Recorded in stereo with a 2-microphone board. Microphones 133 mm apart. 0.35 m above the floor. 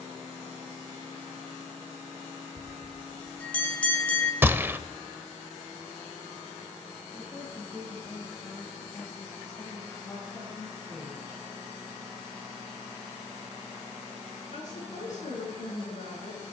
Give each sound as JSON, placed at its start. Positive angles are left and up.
{"t": 2.6, "sound": "a bell", "side_deg": 10, "distance_m": 1.8}
{"t": 4.4, "sound": "a gunshot", "side_deg": -15, "distance_m": 0.5}
{"t": 7.1, "sound": "a woman speaking", "side_deg": 25, "distance_m": 1.6}
{"t": 10.0, "sound": "a woman speaking", "side_deg": 45, "distance_m": 6.0}
{"t": 14.5, "sound": "a woman speaking", "side_deg": 65, "distance_m": 5.0}